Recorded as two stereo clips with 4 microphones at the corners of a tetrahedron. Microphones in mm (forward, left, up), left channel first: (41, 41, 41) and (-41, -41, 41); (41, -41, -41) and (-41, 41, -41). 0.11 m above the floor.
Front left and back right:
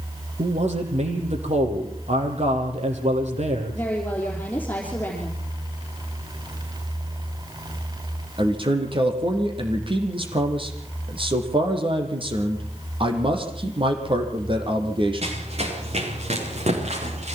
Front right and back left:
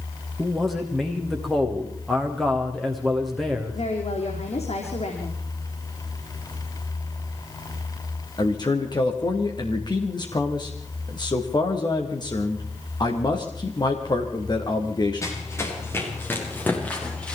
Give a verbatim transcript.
Who was it made the coal, our God as well as theirs? Very well, Your Highness, I surrender. I returned to California and repeated this promise, and so far as I am concerned, I must keep my part of that obligation.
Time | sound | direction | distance
0.4 | a man speaking | 130° right | 5 m
3.7 | a woman speaking | 30° right | 4 m
8.4 | a man speaking | 95° right | 5 m
15.2 | running footsteps | 110° right | 9 m